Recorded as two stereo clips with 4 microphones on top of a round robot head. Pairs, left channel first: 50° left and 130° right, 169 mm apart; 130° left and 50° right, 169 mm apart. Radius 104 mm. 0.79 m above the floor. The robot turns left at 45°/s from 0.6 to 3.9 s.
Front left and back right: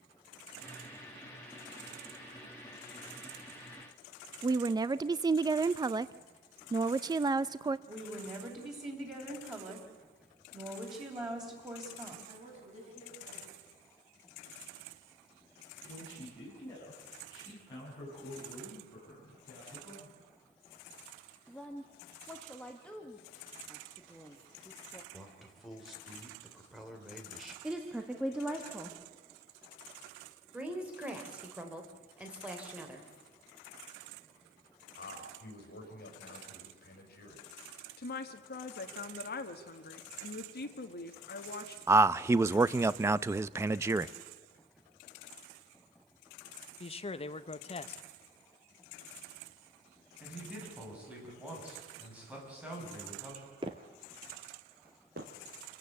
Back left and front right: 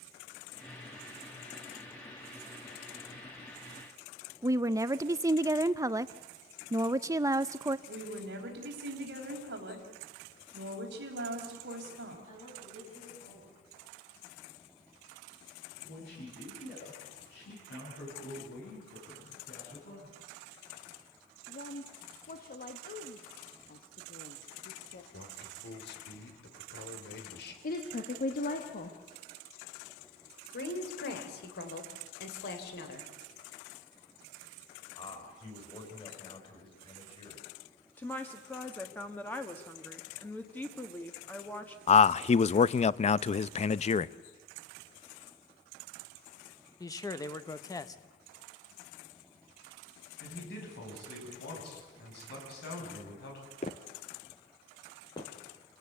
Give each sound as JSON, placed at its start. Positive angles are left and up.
{"t": 4.4, "sound": "a woman speaking", "azimuth_deg": -95, "distance_m": 0.5}
{"t": 7.9, "sound": "a woman speaking", "azimuth_deg": -65, "distance_m": 3.0}
{"t": 12.3, "sound": "a woman speaking", "azimuth_deg": 180, "distance_m": 8.0}
{"t": 15.9, "sound": "a man speaking", "azimuth_deg": 120, "distance_m": 8.5}
{"t": 21.5, "sound": "a woman speaking", "azimuth_deg": 130, "distance_m": 1.4}
{"t": 25.1, "sound": "a man speaking", "azimuth_deg": 140, "distance_m": 3.0}
{"t": 27.6, "sound": "a woman speaking", "azimuth_deg": 145, "distance_m": 1.6}
{"t": 30.5, "sound": "a woman speaking", "azimuth_deg": 145, "distance_m": 3.0}
{"t": 35.0, "sound": "a man speaking", "azimuth_deg": 75, "distance_m": 5.5}
{"t": 38.0, "sound": "a woman speaking", "azimuth_deg": 50, "distance_m": 1.3}
{"t": 41.9, "sound": "a man speaking", "azimuth_deg": 160, "distance_m": 0.5}
{"t": 46.8, "sound": "a man speaking", "azimuth_deg": 75, "distance_m": 0.8}
{"t": 50.2, "sound": "a man speaking", "azimuth_deg": 145, "distance_m": 7.5}
{"t": 53.6, "sound": "footsteps", "azimuth_deg": 170, "distance_m": 1.0}